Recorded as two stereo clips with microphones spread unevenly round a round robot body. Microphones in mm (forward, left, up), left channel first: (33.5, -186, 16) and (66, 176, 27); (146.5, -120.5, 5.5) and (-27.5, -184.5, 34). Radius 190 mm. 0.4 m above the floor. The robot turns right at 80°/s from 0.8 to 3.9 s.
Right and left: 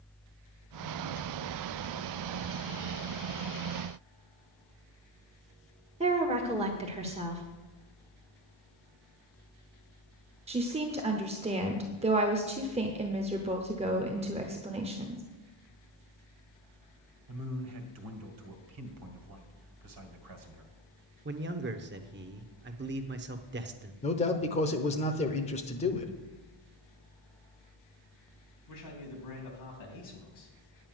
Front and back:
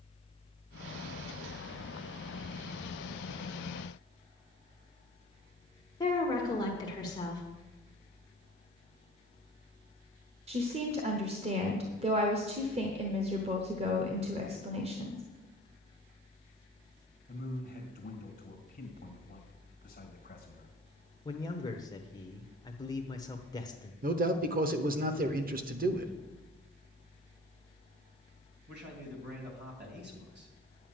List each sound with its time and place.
6.0 s a woman speaking: 25° left, 1.5 m
10.5 s a woman speaking: 150° left, 0.8 m
17.3 s a man speaking: 65° left, 1.8 m
21.2 s a man speaking: 50° left, 0.9 m
24.0 s a man speaking: 155° right, 0.9 m
28.7 s a man speaking: 135° right, 3.5 m